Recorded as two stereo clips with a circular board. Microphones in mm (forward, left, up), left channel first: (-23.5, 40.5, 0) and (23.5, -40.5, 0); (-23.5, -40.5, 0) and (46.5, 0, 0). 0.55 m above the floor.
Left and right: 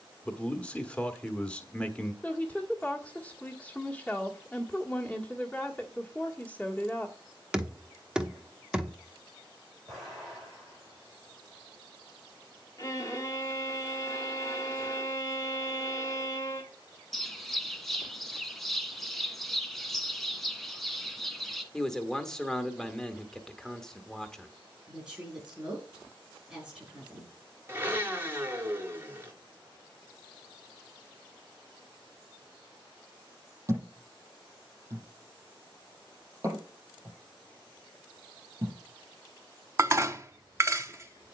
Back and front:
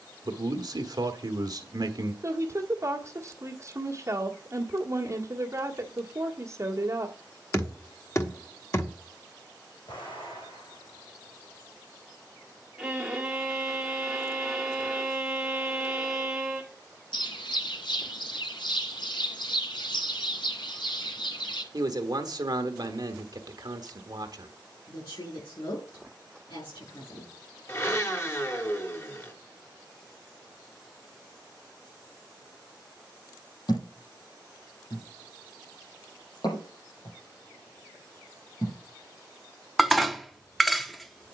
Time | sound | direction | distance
0.2 | a man speaking | 45° left | 1.2 m
2.2 | a woman speaking | 55° left | 1.5 m
7.5 | knocking | 135° right | 1.0 m
9.9 | an explosion | 150° right | 8 m
12.8 | a violin | 105° left | 1.6 m
17.1 | a bird | 155° right | 1.2 m
21.7 | a man speaking | 35° left | 1.1 m
24.9 | a woman speaking | 145° right | 6 m
27.7 | a blender | 115° right | 1.6 m
33.7 | a thud | 120° right | 6 m
39.8 | dishes clattering | 60° right | 0.6 m